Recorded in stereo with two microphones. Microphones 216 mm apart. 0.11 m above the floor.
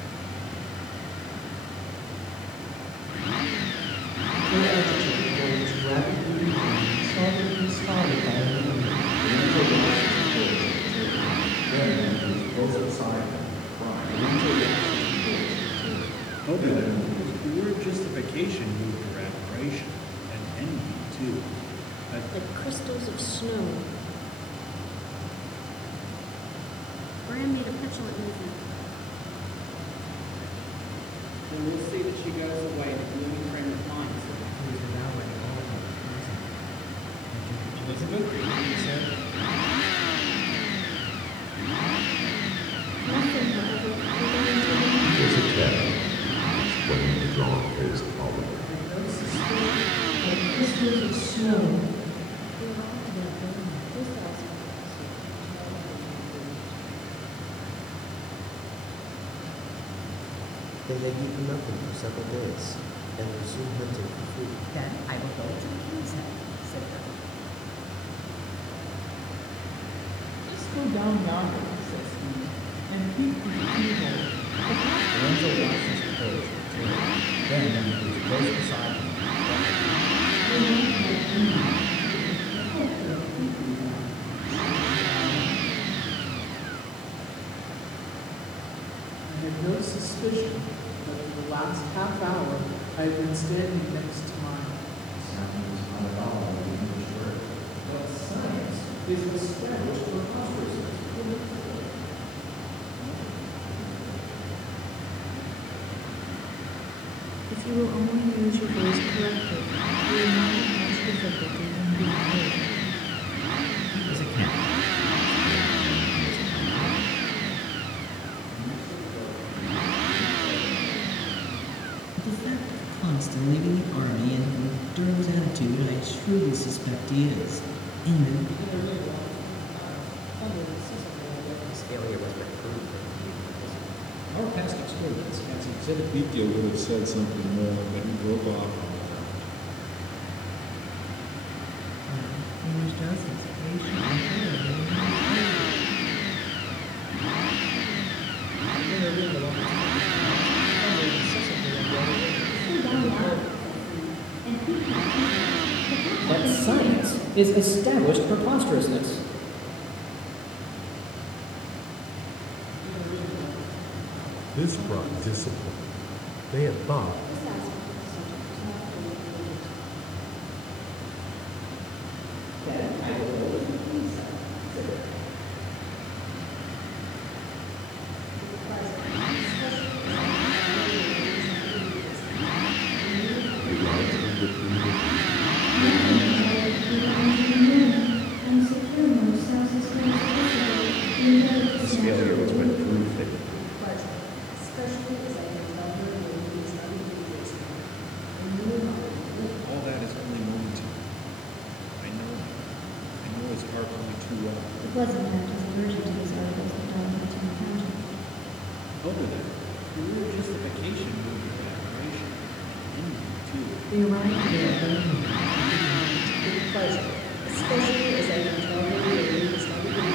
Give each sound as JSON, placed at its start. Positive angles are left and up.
{"t": 4.4, "sound": "a woman speaking", "side_deg": -60, "distance_m": 5.5}
{"t": 9.2, "sound": "a man speaking", "side_deg": -30, "distance_m": 5.5}
{"t": 14.1, "sound": "a man speaking", "side_deg": -55, "distance_m": 3.5}
{"t": 16.5, "sound": "a man speaking", "side_deg": 0, "distance_m": 2.0}
{"t": 22.3, "sound": "a woman speaking", "side_deg": 20, "distance_m": 1.2}
{"t": 27.3, "sound": "a woman speaking", "side_deg": 10, "distance_m": 1.1}
{"t": 31.5, "sound": "a woman speaking", "side_deg": -40, "distance_m": 2.0}
{"t": 34.6, "sound": "a man speaking", "side_deg": 20, "distance_m": 1.4}
{"t": 37.8, "sound": "a man speaking", "side_deg": 35, "distance_m": 2.5}
{"t": 43.1, "sound": "a woman speaking", "side_deg": -15, "distance_m": 1.4}
{"t": 45.0, "sound": "a man speaking", "side_deg": -45, "distance_m": 3.5}
{"t": 48.5, "sound": "a woman speaking", "side_deg": 0, "distance_m": 6.0}
{"t": 50.2, "sound": "a woman speaking", "side_deg": -40, "distance_m": 5.5}
{"t": 52.6, "sound": "a woman speaking", "side_deg": 25, "distance_m": 1.3}
{"t": 53.9, "sound": "a woman speaking", "side_deg": -20, "distance_m": 3.5}
{"t": 60.9, "sound": "a man speaking", "side_deg": -20, "distance_m": 1.4}
{"t": 64.7, "sound": "a man speaking", "side_deg": 15, "distance_m": 1.2}
{"t": 70.4, "sound": "a woman speaking", "side_deg": -15, "distance_m": 2.5}
{"t": 75.1, "sound": "a man speaking", "side_deg": -20, "distance_m": 1.9}
{"t": 80.5, "sound": "a woman speaking", "side_deg": -35, "distance_m": 4.0}
{"t": 82.5, "sound": "a woman speaking", "side_deg": -25, "distance_m": 7.0}
{"t": 89.3, "sound": "a woman speaking", "side_deg": 10, "distance_m": 3.0}
{"t": 95.2, "sound": "a man speaking", "side_deg": -10, "distance_m": 7.0}
{"t": 97.8, "sound": "a man speaking", "side_deg": -35, "distance_m": 5.0}
{"t": 101.1, "sound": "a man speaking", "side_deg": -10, "distance_m": 3.0}
{"t": 107.5, "sound": "a woman speaking", "side_deg": -10, "distance_m": 1.2}
{"t": 113.9, "sound": "a man speaking", "side_deg": 40, "distance_m": 1.6}
{"t": 118.5, "sound": "a man speaking", "side_deg": 25, "distance_m": 4.0}
{"t": 122.2, "sound": "a man speaking", "side_deg": 30, "distance_m": 1.4}
{"t": 128.5, "sound": "a man speaking", "side_deg": 45, "distance_m": 4.5}
{"t": 131.7, "sound": "a man speaking", "side_deg": 20, "distance_m": 1.6}
{"t": 134.3, "sound": "a man speaking", "side_deg": -50, "distance_m": 3.0}
{"t": 136.1, "sound": "a man speaking", "side_deg": -35, "distance_m": 1.6}
{"t": 142.1, "sound": "a woman speaking", "side_deg": 10, "distance_m": 1.4}
{"t": 148.8, "sound": "a man speaking", "side_deg": -20, "distance_m": 1.5}
{"t": 152.5, "sound": "a woman speaking", "side_deg": 5, "distance_m": 3.0}
{"t": 156.2, "sound": "a man speaking", "side_deg": -25, "distance_m": 2.5}
{"t": 162.7, "sound": "a man speaking", "side_deg": -40, "distance_m": 7.0}
{"t": 164.5, "sound": "a man speaking", "side_deg": 10, "distance_m": 1.1}
{"t": 167.3, "sound": "a woman speaking", "side_deg": -55, "distance_m": 4.0}
{"t": 172.7, "sound": "a man speaking", "side_deg": -60, "distance_m": 3.5}
{"t": 178.4, "sound": "a woman speaking", "side_deg": -75, "distance_m": 4.5}
{"t": 183.6, "sound": "a man speaking", "side_deg": 0, "distance_m": 1.2}
{"t": 185.8, "sound": "a woman speaking", "side_deg": -65, "distance_m": 4.0}
{"t": 191.8, "sound": "a man speaking", "side_deg": -50, "distance_m": 2.5}
{"t": 193.5, "sound": "a woman speaking", "side_deg": -75, "distance_m": 5.0}
{"t": 199.6, "sound": "a man speaking", "side_deg": -45, "distance_m": 1.5}
{"t": 204.8, "sound": "a woman speaking", "side_deg": -65, "distance_m": 3.0}
{"t": 209.0, "sound": "a man speaking", "side_deg": -25, "distance_m": 2.0}
{"t": 213.9, "sound": "a woman speaking", "side_deg": 15, "distance_m": 1.5}
{"t": 216.4, "sound": "a woman speaking", "side_deg": -45, "distance_m": 3.5}